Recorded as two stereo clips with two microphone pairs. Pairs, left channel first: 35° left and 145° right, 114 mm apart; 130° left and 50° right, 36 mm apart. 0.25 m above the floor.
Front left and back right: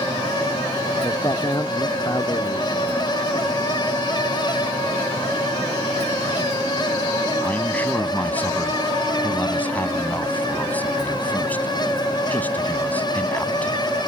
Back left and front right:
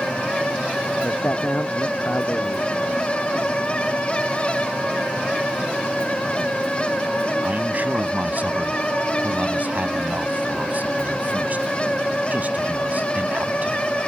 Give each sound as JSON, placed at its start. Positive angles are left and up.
{"t": 1.0, "sound": "a man speaking", "azimuth_deg": 95}
{"t": 7.4, "sound": "a man speaking", "azimuth_deg": -35}